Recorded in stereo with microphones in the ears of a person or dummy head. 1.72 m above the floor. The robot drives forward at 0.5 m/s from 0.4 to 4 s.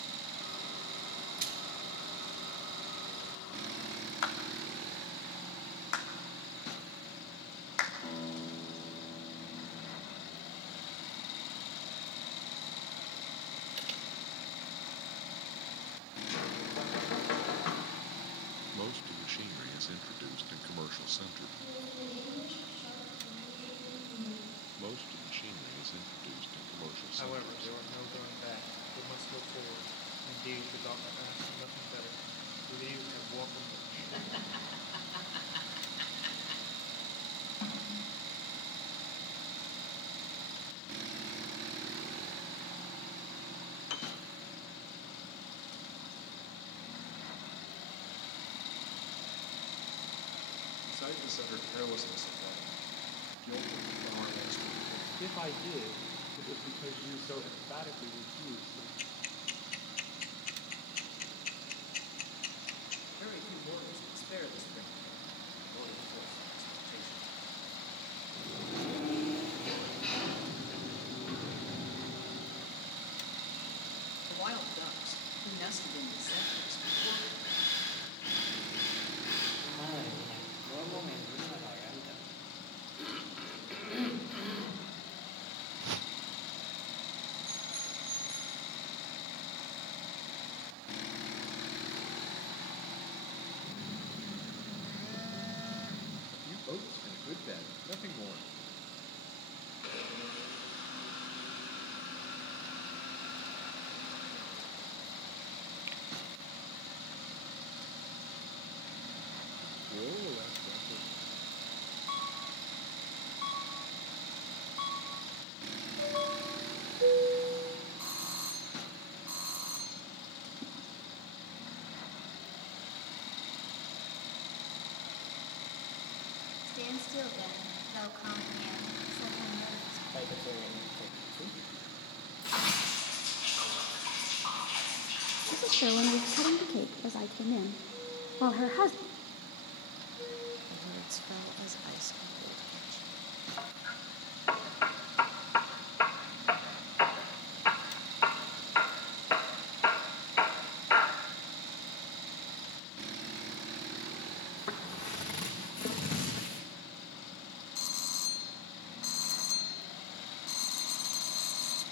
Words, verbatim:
Most of the machinery is introduced in commercial centers. Most of the machinery is introduced in commercial centers. However, there are no going back. We must go forward. Indeed, the God my master, nothing better. Believe and walk on the Satan is under carelessness of life, guilt of the power of expectation. If I did, it was because you so emphatically refused to. Very few mortals can spare this spring, nor the force of expectation. The wild ducks who nested in the septics before him. Oats and a good bed, nothing more. Whoa, that's impressive. Stand still then, thou calm hand, set my nerves. By the foreign Missus Sherwin was cutting the cake as I came in, while her husband... The words fell as ice on the edge.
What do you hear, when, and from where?
1.4 s a splash: 40° right (ahead or behind), 1.1 m; by 1.8 s 35° right (ahead or behind), 1.2 m
4.2 s a clap: 65° left (ahead or behind), 3 m
8.0 s a guitar: 20° left (ahead or behind), 4.5 m
13.7 s an alarm: 40° right (ahead or behind), 2.5 m
16.3 s knocking: 65° left (ahead or behind), 1.8 m
18.7 s a man speaking: 65° right (ahead or behind), 0.5 m
21.6 s a woman speaking: 25° left (ahead or behind), 9 m
24.8 s a man speaking: 35° right (ahead or behind), 0.8 m
27.2 s a man speaking: 50° left (ahead or behind), 1.7 m
33.9 s laughter: 45° left (ahead or behind), 6.5 m
37.6 s a snare drum: 50° left (ahead or behind), 9 m
43.9 s a piano: 80° left, 0.9 m
50.9 s a man speaking: 80° left, 3 m
55.2 s a man speaking: 5° left (ahead or behind), 1.8 m
59.0 s ticking: 45° left (ahead or behind), 1.6 m
63.2 s a man speaking: 65° left (ahead or behind), 3.5 m
68.3 s a sliding door: 5° left (ahead or behind), 6.5 m
74.3 s a woman speaking: 50° left (ahead or behind), 3 m
76.3 s a drill: 10° left (ahead or behind), 6 m
79.6 s a cough: 5° right (ahead or behind), 5 m
85.8 s a whoosh: 65° right (ahead or behind), 0.6 m
87.5 s a bicycle bell: 50° right (ahead or behind), 7 m
93.6 s a phone buzzing: 10° left (ahead or behind), 2 m
96.3 s a man speaking: 5° left (ahead or behind), 2 m
99.8 s a blender: 55° left (ahead or behind), 4 m
105.9 s a finger snap: 15° right (ahead or behind), 0.6 m
109.6 s a man speaking: 45° right (ahead or behind), 0.6 m
112.1 s a camera shutter: 55° left (ahead or behind), 8 m
116.0 s a chime: 75° right (ahead or behind), 2.5 m
118.0 s a doorbell: 5° right (ahead or behind), 2.5 m
120.6 s a whoosh: 10° right (ahead or behind), 1.7 m
126.7 s a woman speaking: 85° left, 3.5 m
130.1 s tearing paper: 25° left (ahead or behind), 3 m
132.5 s dripping: 70° left (ahead or behind), 4 m
135.5 s a woman speaking: 65° left (ahead or behind), 0.8 m
137.9 s a squeak: 5° left (ahead or behind), 3 m
140.7 s a woman speaking: 60° right (ahead or behind), 0.6 m
143.6 s hammering: 10° left (ahead or behind), 1.8 m
154.6 s footsteps: 35° left (ahead or behind), 4 m; by 156.6 s 45° left (ahead or behind), 5 m
157.8 s a doorbell: 65° left (ahead or behind), 1.5 m